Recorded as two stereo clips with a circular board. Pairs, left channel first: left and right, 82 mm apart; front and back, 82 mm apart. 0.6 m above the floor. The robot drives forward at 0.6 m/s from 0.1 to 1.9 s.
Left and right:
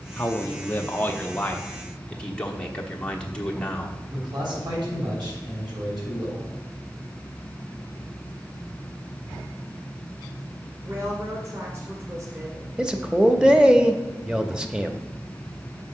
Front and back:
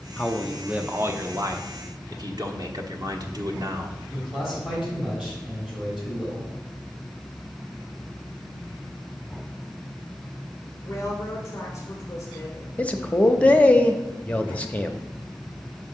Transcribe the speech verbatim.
How will you live all your life if you don't make up your mind to do it now? It's a cold day, yelled the scamp.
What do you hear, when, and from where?
0.2 s a man speaking: 60° left, 0.7 m; by 4.0 s 165° left, 1.1 m
4.1 s a man speaking: 95° right, 3.5 m
10.8 s a woman speaking: 45° right, 1.8 m
12.8 s a man speaking: 30° right, 0.6 m